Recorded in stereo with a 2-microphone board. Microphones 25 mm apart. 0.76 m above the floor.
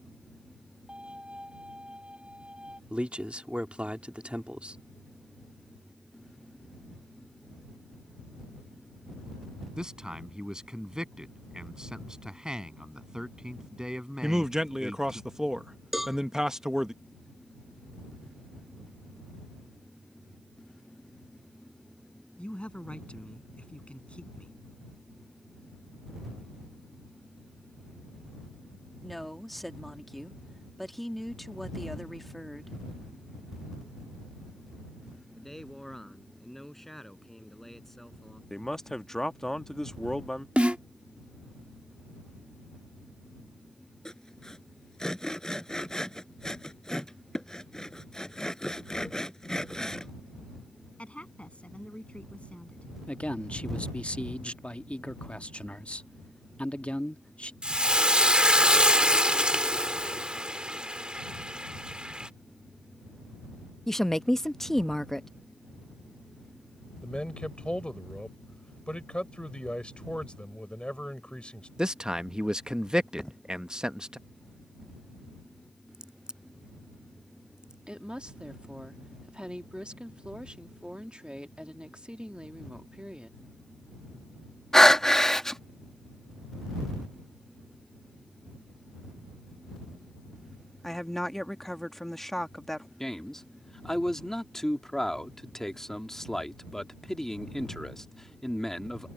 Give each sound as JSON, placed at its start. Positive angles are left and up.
{"t": 0.9, "sound": "a violin", "side_deg": -50}
{"t": 2.9, "sound": "a man speaking", "side_deg": -55}
{"t": 9.8, "sound": "a man speaking", "side_deg": -30}
{"t": 14.2, "sound": "a man speaking", "side_deg": -20}
{"t": 15.9, "sound": "a cowbell", "side_deg": -10}
{"t": 22.4, "sound": "a man speaking", "side_deg": 55}
{"t": 29.0, "sound": "a woman speaking", "side_deg": 5}
{"t": 35.4, "sound": "a man speaking", "side_deg": 15}
{"t": 38.5, "sound": "a man speaking", "side_deg": 20}
{"t": 40.6, "sound": "a snare drum", "side_deg": -60}
{"t": 44.0, "sound": "sawing", "side_deg": 25}
{"t": 51.0, "sound": "a woman speaking", "side_deg": 60}
{"t": 53.1, "sound": "a man speaking", "side_deg": 65}
{"t": 57.6, "sound": "frying", "side_deg": -45}
{"t": 63.9, "sound": "a woman speaking", "side_deg": 20}
{"t": 67.0, "sound": "a man speaking", "side_deg": 50}
{"t": 71.8, "sound": "a man speaking", "side_deg": -30}
{"t": 73.2, "sound": "a thud", "side_deg": 30}
{"t": 75.9, "sound": "a crack", "side_deg": -35}
{"t": 77.9, "sound": "a woman speaking", "side_deg": -45}
{"t": 84.7, "sound": "breathing", "side_deg": 20}
{"t": 90.8, "sound": "a woman speaking", "side_deg": 10}
{"t": 93.0, "sound": "a man speaking", "side_deg": 20}